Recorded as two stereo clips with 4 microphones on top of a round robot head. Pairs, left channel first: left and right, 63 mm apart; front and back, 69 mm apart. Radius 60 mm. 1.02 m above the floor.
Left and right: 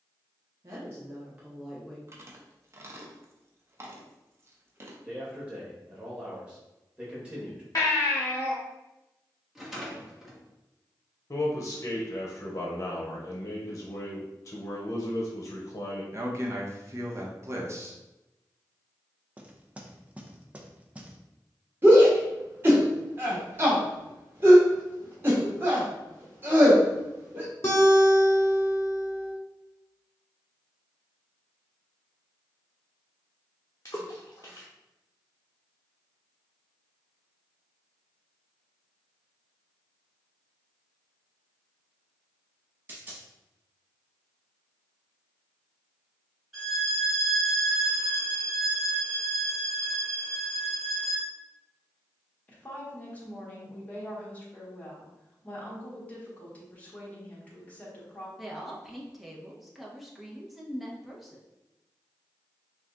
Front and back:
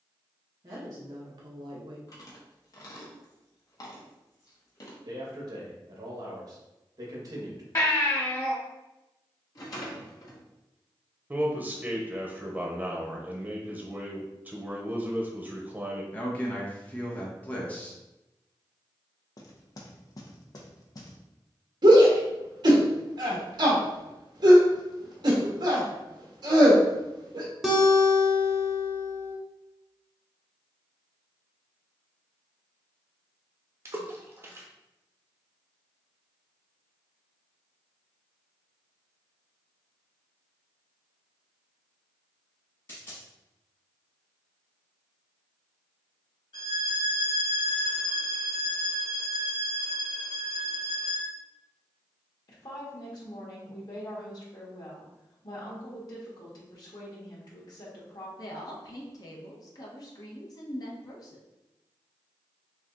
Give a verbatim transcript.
That is not a polite way. Day after day, at all hours, they continued to... Philip escaped after about an hour and made his way to where Elizabeth was reclining. Now again, I feel that bliss. At five the next morning we bade our host farewell, my uncle with difficulty persuading him to accept a prop. They all paint tables, cover screens, and mend verses.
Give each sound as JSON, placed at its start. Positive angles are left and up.
{"t": 0.6, "sound": "a woman speaking", "azimuth_deg": -140, "distance_m": 1.0}
{"t": 2.1, "sound": "chewing", "azimuth_deg": -40, "distance_m": 0.9}
{"t": 5.0, "sound": "a man speaking", "azimuth_deg": -160, "distance_m": 1.4}
{"t": 7.8, "sound": "a baby crying", "azimuth_deg": 50, "distance_m": 1.4}
{"t": 9.6, "sound": "a rattle", "azimuth_deg": -5, "distance_m": 1.5}
{"t": 11.3, "sound": "a man speaking", "azimuth_deg": 120, "distance_m": 0.7}
{"t": 16.1, "sound": "a man speaking", "azimuth_deg": -65, "distance_m": 1.1}
{"t": 19.4, "sound": "knocking", "azimuth_deg": -25, "distance_m": 0.7}
{"t": 21.8, "sound": "a shout", "azimuth_deg": -150, "distance_m": 1.4}
{"t": 27.6, "sound": "a guitar", "azimuth_deg": 95, "distance_m": 0.8}
{"t": 33.9, "sound": "a splash", "azimuth_deg": 145, "distance_m": 0.7}
{"t": 42.9, "sound": "a dropped coin", "azimuth_deg": -55, "distance_m": 1.0}
{"t": 46.5, "sound": "a violin", "azimuth_deg": 0, "distance_m": 1.9}
{"t": 52.5, "sound": "a woman speaking", "azimuth_deg": 25, "distance_m": 1.7}
{"t": 58.4, "sound": "a woman speaking", "azimuth_deg": -5, "distance_m": 1.2}